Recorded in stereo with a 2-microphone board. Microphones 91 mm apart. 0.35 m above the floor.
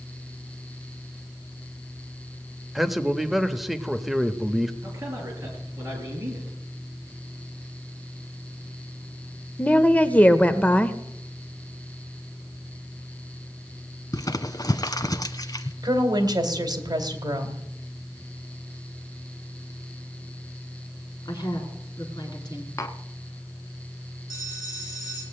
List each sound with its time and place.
2.8 s a man speaking: centre (ahead or behind), 0.8 m
4.8 s a man speaking: 30° right (ahead or behind), 6 m
9.6 s a woman speaking: 15° left (ahead or behind), 0.8 m
14.1 s crumpling: 45° left (ahead or behind), 0.8 m
15.8 s a woman speaking: 45° right (ahead or behind), 2 m
21.2 s a woman speaking: 45° left (ahead or behind), 3.5 m
22.8 s tapping: 35° left (ahead or behind), 1.0 m
24.3 s a bell: 40° left (ahead or behind), 4 m